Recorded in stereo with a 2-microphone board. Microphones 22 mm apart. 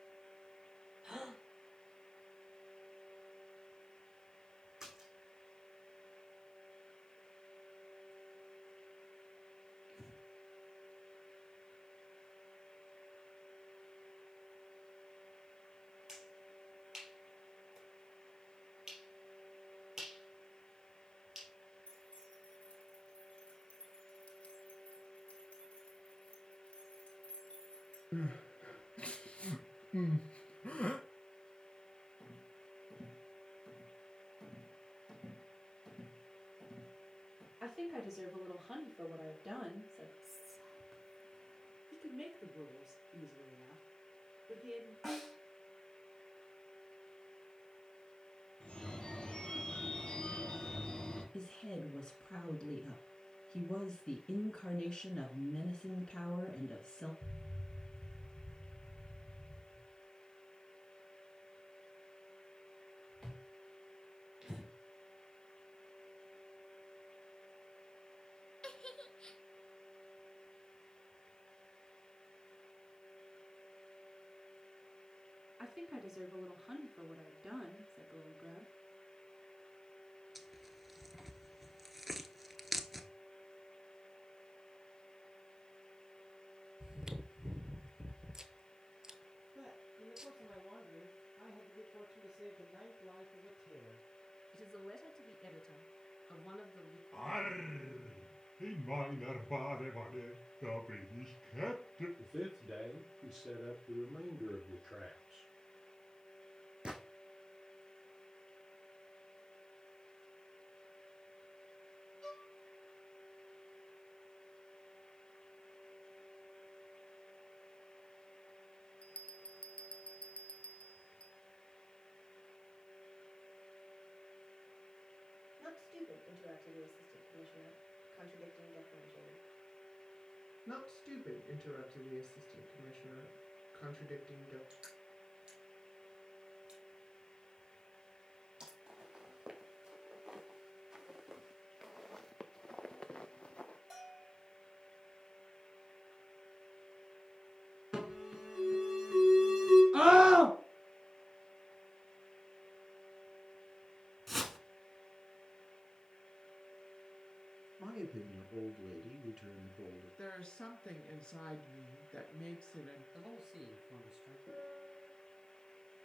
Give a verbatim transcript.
Mm. I think I deserve a little honey for what I've done, said he could make the rules easily enough, but he had... His head was proudly up. He was the incarnation of menacing power and of self... I think I deserve a little honey for what I've done, said the little grub. But, in the course of my wanderings, I had the good fortune to save the ninth life of a tailor. It is a letter to the editor of one of the... Arr! In meiner Badewanne, da bin ich Captain. The fifth day, he set up the remainder of the traps. Not stupid, interrupted the assistant commissioner, contradicting definition. Not stupid, interrupted the assistant commissioner, contradicting definition. My opinion, old lady, returned Golden. There is something inside me that makes it an... The whole scene formed a striking.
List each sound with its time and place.
1.0 s a gasp: 35° right (ahead or behind), 4 m
4.8 s a splash: 25° right (ahead or behind), 3 m
9.9 s breathing: 10° right (ahead or behind), 1.7 m
16.1 s a finger snap: 25° right (ahead or behind), 3.5 m
21.9 s keys jangling: 60° left (ahead or behind), 1.9 m
28.1 s crying: 65° left (ahead or behind), 1.1 m
32.2 s a rattle: 5° left (ahead or behind), 3.5 m
37.6 s a woman speaking: 15° right (ahead or behind), 3.5 m
40.2 s whispering: 5° right (ahead or behind), 1.0 m
41.9 s a woman speaking: 25° right (ahead or behind), 2.5 m
45.0 s a snare drum: 5° right (ahead or behind), 4.5 m
48.6 s a phone ringing: 40° left (ahead or behind), 1.9 m
51.3 s a woman speaking: 40° left (ahead or behind), 2.0 m
57.2 s an explosion: 10° right (ahead or behind), 1.8 m
59.7 s a thud: centre (ahead or behind), 3 m
64.4 s breathing: 25° right (ahead or behind), 2.5 m
68.6 s a giggle: 35° left (ahead or behind), 0.5 m
75.6 s a woman speaking: 20° right (ahead or behind), 1.0 m
80.3 s tearing paper: centre (ahead or behind), 0.8 m
86.8 s chewing: 25° right (ahead or behind), 0.7 m
89.5 s a man speaking: 35° right (ahead or behind), 3 m
94.5 s a woman speaking: 25° left (ahead or behind), 1.4 m
97.1 s singing: 15° left (ahead or behind), 1.3 m
102.2 s a man speaking: 15° right (ahead or behind), 2.5 m
106.8 s a gunshot: 55° right (ahead or behind), 2 m
112.2 s a violin: 30° left (ahead or behind), 2 m
119.0 s a bell: 60° left (ahead or behind), 0.9 m
125.6 s a woman speaking: 20° right (ahead or behind), 4 m
130.7 s a woman speaking: 30° left (ahead or behind), 1.9 m
134.7 s crushing: 40° right (ahead or behind), 3.5 m
138.9 s footsteps: 40° right (ahead or behind), 2.5 m; by 143.8 s 60° left (ahead or behind), 1.0 m
143.9 s a bell: 15° right (ahead or behind), 3 m
147.9 s an alarm: 20° right (ahead or behind), 1.7 m
149.9 s a scream: 45° right (ahead or behind), 1.6 m
154.3 s a whoosh: centre (ahead or behind), 0.9 m
157.8 s a man speaking: 15° right (ahead or behind), 1.7 m
160.2 s a woman speaking: 50° left (ahead or behind), 1.6 m
163.1 s a man speaking: 30° right (ahead or behind), 2.5 m
164.5 s a piano: 40° left (ahead or behind), 1.6 m